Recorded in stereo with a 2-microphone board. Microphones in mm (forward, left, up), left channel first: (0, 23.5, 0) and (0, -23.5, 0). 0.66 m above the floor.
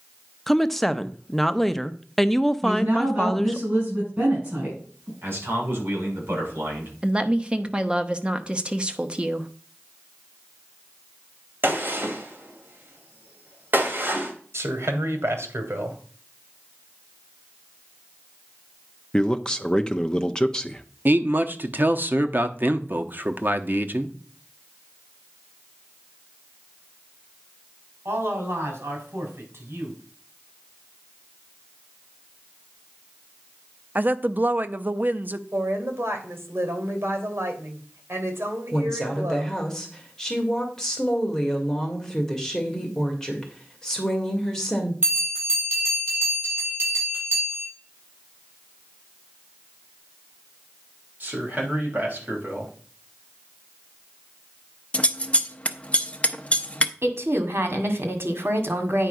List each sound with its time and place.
0.5 s a woman speaking: 5° left (ahead or behind), 0.6 m
2.6 s a woman speaking: 30° right (ahead or behind), 6 m
5.2 s a man speaking: 50° right (ahead or behind), 6 m
7.0 s a woman speaking: 25° right (ahead or behind), 0.8 m
11.6 s a gunshot: 50° right (ahead or behind), 2 m
14.5 s a man speaking: 70° right (ahead or behind), 2 m
19.1 s a man speaking: 15° left (ahead or behind), 0.5 m
21.1 s a man speaking: 45° right (ahead or behind), 0.8 m
28.1 s a man speaking: 65° right (ahead or behind), 3.5 m
34.0 s a woman speaking: 45° right (ahead or behind), 0.6 m
35.5 s a woman speaking: 65° right (ahead or behind), 2.5 m
38.7 s a woman speaking: 10° left (ahead or behind), 2.5 m
45.0 s a bell: 55° right (ahead or behind), 5 m
51.2 s a man speaking: 40° right (ahead or behind), 4 m
54.9 s scissors: 30° left (ahead or behind), 0.7 m
57.0 s a woman speaking: 65° right (ahead or behind), 1.8 m